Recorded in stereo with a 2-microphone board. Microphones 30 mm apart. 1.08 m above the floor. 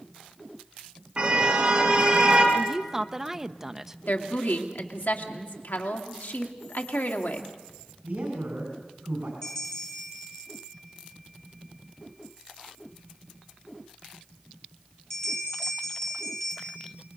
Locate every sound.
1.2 s a car horn: 30° right (ahead or behind), 5.5 m
2.5 s a woman speaking: 10° right (ahead or behind), 0.8 m
4.1 s a woman speaking: 75° left (ahead or behind), 2.5 m
8.0 s a man speaking: 80° right, 5 m
9.4 s a bell: 20° left (ahead or behind), 5 m